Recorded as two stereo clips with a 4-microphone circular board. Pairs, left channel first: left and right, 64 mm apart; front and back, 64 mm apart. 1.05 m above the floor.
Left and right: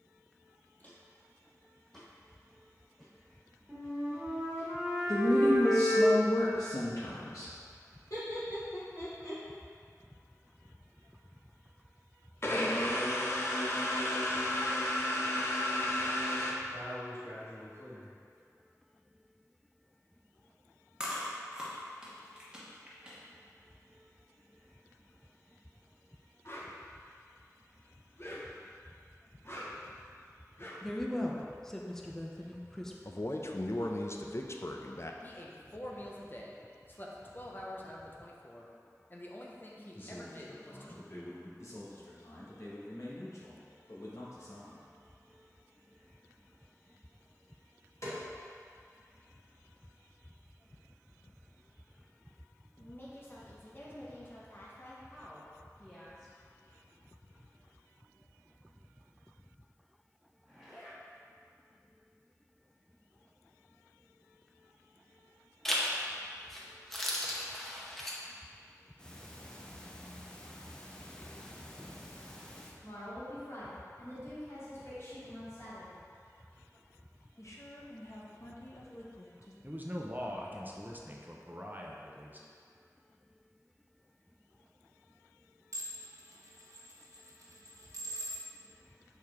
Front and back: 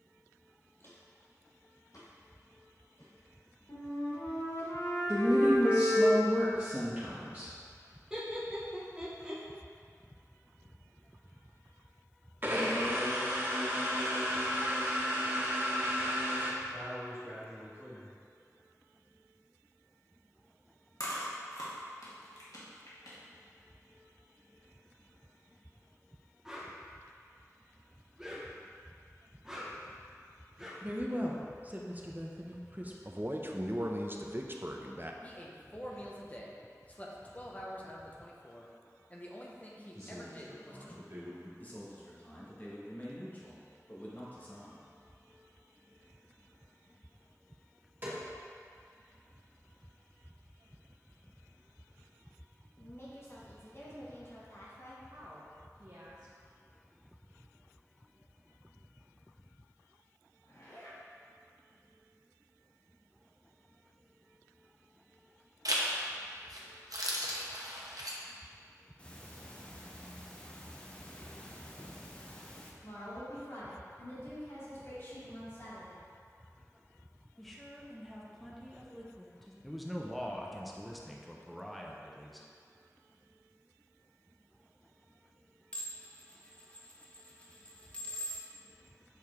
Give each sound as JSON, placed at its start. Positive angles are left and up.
{"t": 0.8, "sound": "footsteps", "azimuth_deg": 35, "distance_m": 1.6}
{"t": 3.7, "sound": "a flute", "azimuth_deg": -20, "distance_m": 2.0}
{"t": 5.1, "sound": "a woman speaking", "azimuth_deg": 115, "distance_m": 1.0}
{"t": 8.1, "sound": "laughter", "azimuth_deg": 105, "distance_m": 2.0}
{"t": 12.4, "sound": "a blender", "azimuth_deg": 130, "distance_m": 0.8}
{"t": 16.6, "sound": "a man speaking", "azimuth_deg": 135, "distance_m": 1.9}
{"t": 21.0, "sound": "chewing", "azimuth_deg": -15, "distance_m": 1.3}
{"t": 26.4, "sound": "a whoosh", "azimuth_deg": 105, "distance_m": 0.9}
{"t": 30.8, "sound": "a woman speaking", "azimuth_deg": 165, "distance_m": 0.6}
{"t": 33.0, "sound": "a man speaking", "azimuth_deg": 130, "distance_m": 0.5}
{"t": 35.2, "sound": "a man speaking", "azimuth_deg": 55, "distance_m": 0.8}
{"t": 39.9, "sound": "a man speaking", "azimuth_deg": 140, "distance_m": 1.9}
{"t": 41.6, "sound": "a man speaking", "azimuth_deg": 60, "distance_m": 1.5}
{"t": 48.0, "sound": "a snare drum", "azimuth_deg": 125, "distance_m": 2.0}
{"t": 52.8, "sound": "a woman speaking", "azimuth_deg": 45, "distance_m": 1.1}
{"t": 55.1, "sound": "a woman speaking", "azimuth_deg": 160, "distance_m": 1.0}
{"t": 60.5, "sound": "a zipper", "azimuth_deg": -5, "distance_m": 1.9}
{"t": 65.7, "sound": "a zipper", "azimuth_deg": 175, "distance_m": 0.9}
{"t": 69.0, "sound": "ticking", "azimuth_deg": 40, "distance_m": 0.6}
{"t": 72.8, "sound": "a woman speaking", "azimuth_deg": 50, "distance_m": 2.0}
{"t": 77.4, "sound": "a woman speaking", "azimuth_deg": 90, "distance_m": 1.0}
{"t": 79.6, "sound": "a man speaking", "azimuth_deg": -90, "distance_m": 0.6}
{"t": 85.7, "sound": "dishes clattering", "azimuth_deg": -70, "distance_m": 0.8}